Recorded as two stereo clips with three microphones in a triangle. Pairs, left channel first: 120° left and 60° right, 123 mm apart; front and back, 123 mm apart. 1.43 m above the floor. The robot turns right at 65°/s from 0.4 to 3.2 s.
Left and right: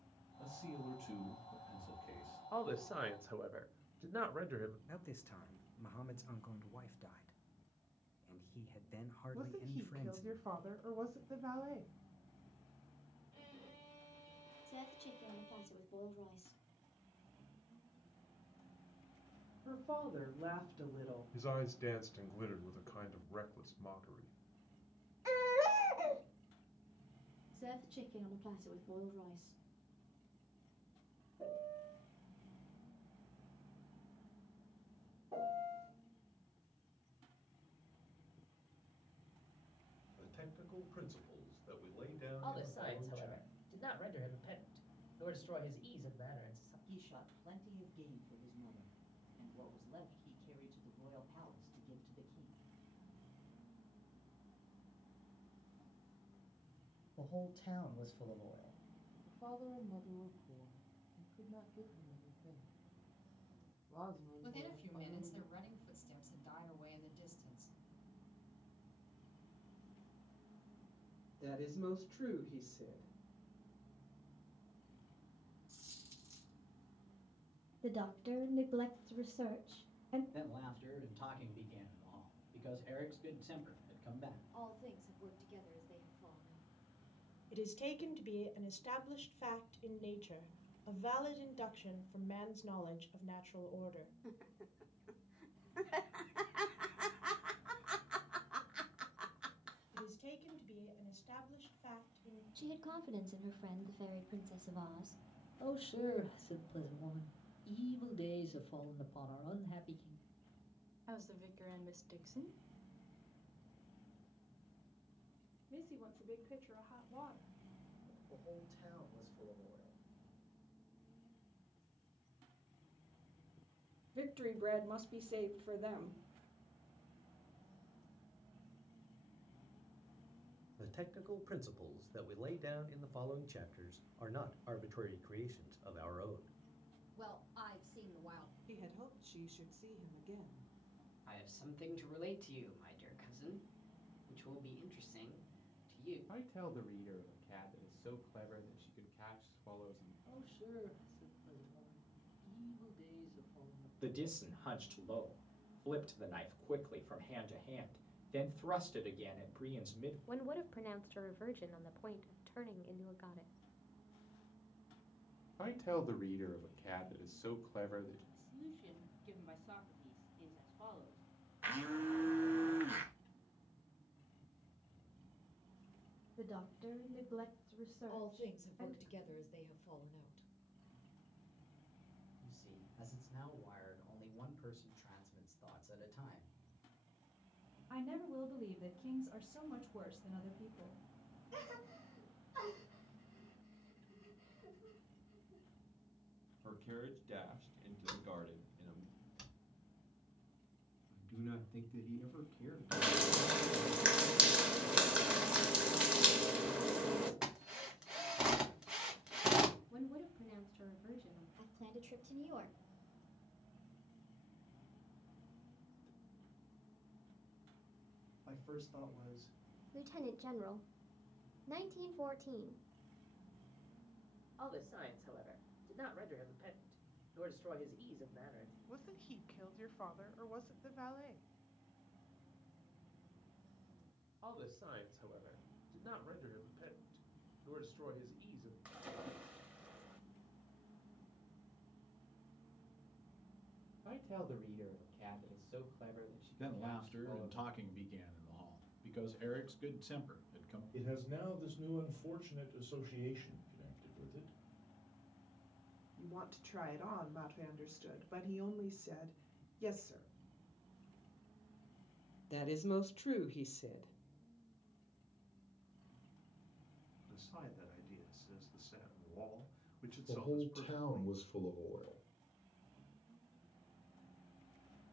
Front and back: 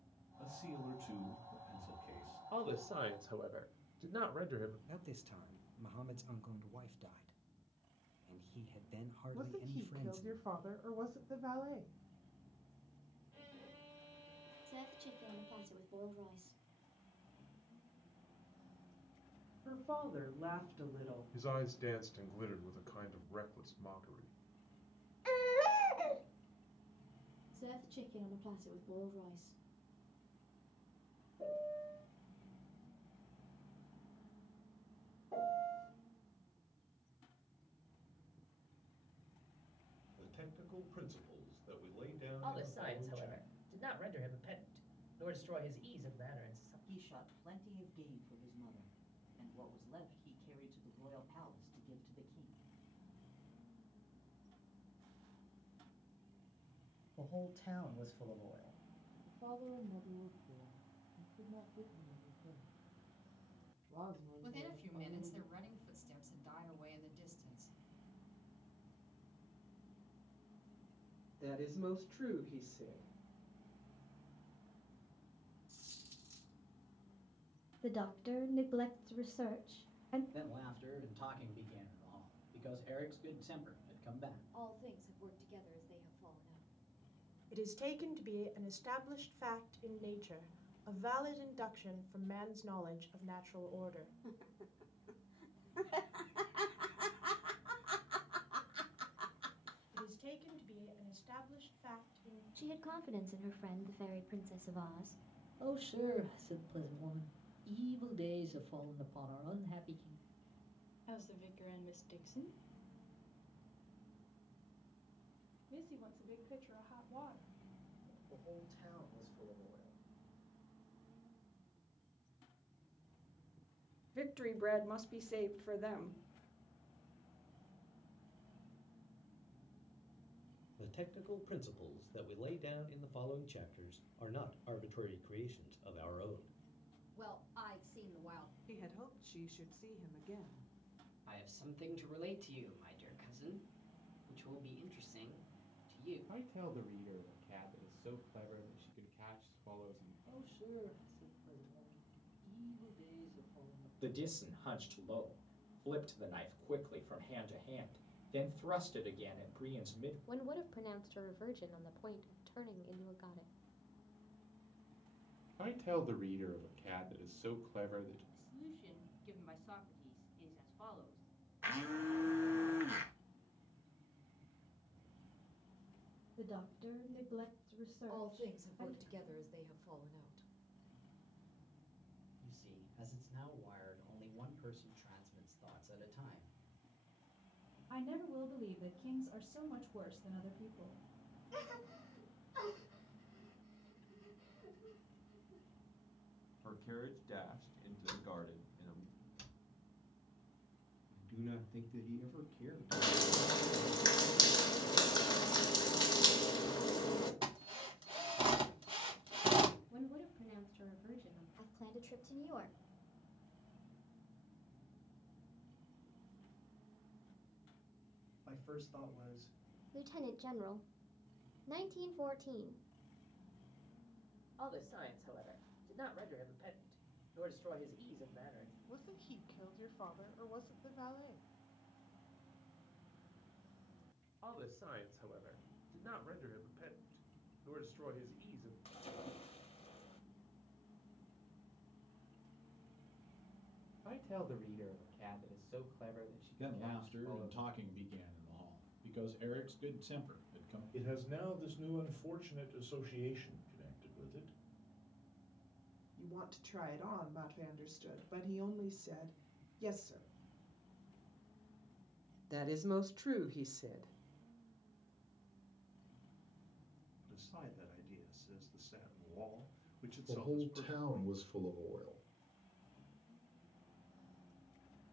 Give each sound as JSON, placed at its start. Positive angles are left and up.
{"t": 0.4, "sound": "a man speaking", "azimuth_deg": 75, "distance_m": 1.8}
{"t": 2.5, "sound": "a woman speaking", "azimuth_deg": -175, "distance_m": 0.7}
{"t": 4.9, "sound": "a man speaking", "azimuth_deg": -175, "distance_m": 0.6}
{"t": 9.3, "sound": "a woman speaking", "azimuth_deg": -120, "distance_m": 0.5}
{"t": 13.3, "sound": "a violin", "azimuth_deg": -115, "distance_m": 2.5}
{"t": 14.7, "sound": "a woman speaking", "azimuth_deg": 145, "distance_m": 1.0}
{"t": 19.6, "sound": "a woman speaking", "azimuth_deg": -110, "distance_m": 1.2}
{"t": 21.3, "sound": "a man speaking", "azimuth_deg": 55, "distance_m": 0.6}
{"t": 25.2, "sound": "a baby crying", "azimuth_deg": -70, "distance_m": 1.0}
{"t": 27.5, "sound": "a woman speaking", "azimuth_deg": -140, "distance_m": 1.5}
{"t": 31.4, "sound": "a piano", "azimuth_deg": -135, "distance_m": 2.0}
{"t": 35.3, "sound": "a piano", "azimuth_deg": -125, "distance_m": 3.0}
{"t": 40.2, "sound": "a man speaking", "azimuth_deg": -165, "distance_m": 1.6}
{"t": 42.4, "sound": "a woman speaking", "azimuth_deg": 170, "distance_m": 1.2}
{"t": 46.9, "sound": "a man speaking", "azimuth_deg": -105, "distance_m": 1.8}
{"t": 57.2, "sound": "a man speaking", "azimuth_deg": 75, "distance_m": 0.6}
{"t": 59.2, "sound": "a woman speaking", "azimuth_deg": -160, "distance_m": 0.7}
{"t": 64.4, "sound": "a woman speaking", "azimuth_deg": 160, "distance_m": 1.3}
{"t": 71.4, "sound": "a woman speaking", "azimuth_deg": -110, "distance_m": 2.0}
{"t": 75.7, "sound": "a dropped coin", "azimuth_deg": -115, "distance_m": 1.6}
{"t": 77.8, "sound": "a woman speaking", "azimuth_deg": -85, "distance_m": 0.6}
{"t": 80.3, "sound": "a man speaking", "azimuth_deg": -135, "distance_m": 3.0}
{"t": 84.5, "sound": "a woman speaking", "azimuth_deg": -150, "distance_m": 2.0}
{"t": 87.5, "sound": "a woman speaking", "azimuth_deg": 120, "distance_m": 0.8}
{"t": 94.2, "sound": "laughter", "azimuth_deg": -140, "distance_m": 1.2}
{"t": 99.9, "sound": "a woman speaking", "azimuth_deg": 140, "distance_m": 1.3}
{"t": 102.5, "sound": "a woman speaking", "azimuth_deg": -105, "distance_m": 0.7}
{"t": 105.6, "sound": "a man speaking", "azimuth_deg": 150, "distance_m": 0.9}
{"t": 111.1, "sound": "a woman speaking", "azimuth_deg": 5, "distance_m": 0.7}
{"t": 115.7, "sound": "a woman speaking", "azimuth_deg": -130, "distance_m": 2.0}
{"t": 118.3, "sound": "a man speaking", "azimuth_deg": -120, "distance_m": 2.0}
{"t": 124.2, "sound": "a woman speaking", "azimuth_deg": -95, "distance_m": 1.0}
{"t": 130.8, "sound": "a man speaking", "azimuth_deg": 5, "distance_m": 0.8}
{"t": 137.2, "sound": "a woman speaking", "azimuth_deg": -110, "distance_m": 1.9}
{"t": 138.7, "sound": "a woman speaking", "azimuth_deg": -80, "distance_m": 0.9}
{"t": 141.3, "sound": "a man speaking", "azimuth_deg": -160, "distance_m": 1.4}
{"t": 146.3, "sound": "a man speaking", "azimuth_deg": -175, "distance_m": 0.7}
{"t": 150.2, "sound": "a man speaking", "azimuth_deg": -155, "distance_m": 2.0}
{"t": 154.0, "sound": "a man speaking", "azimuth_deg": -140, "distance_m": 1.7}
{"t": 160.3, "sound": "a woman speaking", "azimuth_deg": 45, "distance_m": 0.6}
{"t": 165.6, "sound": "a man speaking", "azimuth_deg": 180, "distance_m": 1.0}
{"t": 168.3, "sound": "a man speaking", "azimuth_deg": -90, "distance_m": 1.7}
{"t": 171.6, "sound": "a blender", "azimuth_deg": -120, "distance_m": 0.8}
{"t": 176.4, "sound": "a woman speaking", "azimuth_deg": -135, "distance_m": 1.0}
{"t": 178.1, "sound": "a woman speaking", "azimuth_deg": 120, "distance_m": 0.8}
{"t": 182.4, "sound": "a man speaking", "azimuth_deg": -175, "distance_m": 1.4}
{"t": 187.9, "sound": "a woman speaking", "azimuth_deg": -135, "distance_m": 0.9}
{"t": 191.5, "sound": "a gasp", "azimuth_deg": -120, "distance_m": 3.0}
{"t": 196.6, "sound": "a man speaking", "azimuth_deg": -60, "distance_m": 1.0}
{"t": 198.1, "sound": "a sliding door", "azimuth_deg": -145, "distance_m": 3.0}
{"t": 201.1, "sound": "a man speaking", "azimuth_deg": -165, "distance_m": 1.9}
{"t": 202.9, "sound": "dripping", "azimuth_deg": 15, "distance_m": 0.8}
{"t": 207.4, "sound": "a drill", "azimuth_deg": -145, "distance_m": 1.1}
{"t": 209.9, "sound": "a woman speaking", "azimuth_deg": -145, "distance_m": 3.0}
{"t": 211.6, "sound": "a woman speaking", "azimuth_deg": -65, "distance_m": 1.0}
{"t": 218.5, "sound": "a man speaking", "azimuth_deg": -115, "distance_m": 3.0}
{"t": 219.9, "sound": "a woman speaking", "azimuth_deg": -120, "distance_m": 0.6}
{"t": 224.6, "sound": "a woman speaking", "azimuth_deg": -135, "distance_m": 1.9}
{"t": 228.9, "sound": "a woman speaking", "azimuth_deg": 40, "distance_m": 0.6}
{"t": 234.4, "sound": "a woman speaking", "azimuth_deg": -110, "distance_m": 0.9}
{"t": 238.8, "sound": "a splash", "azimuth_deg": 20, "distance_m": 0.7}
{"t": 244.1, "sound": "a man speaking", "azimuth_deg": -90, "distance_m": 1.3}
{"t": 246.6, "sound": "a man speaking", "azimuth_deg": -150, "distance_m": 1.2}
{"t": 250.9, "sound": "a man speaking", "azimuth_deg": -110, "distance_m": 3.0}
{"t": 256.2, "sound": "a woman speaking", "azimuth_deg": -130, "distance_m": 1.5}
{"t": 262.5, "sound": "a woman speaking", "azimuth_deg": 130, "distance_m": 0.7}
{"t": 267.2, "sound": "a man speaking", "azimuth_deg": -160, "distance_m": 2.0}
{"t": 270.3, "sound": "a man speaking", "azimuth_deg": 145, "distance_m": 1.1}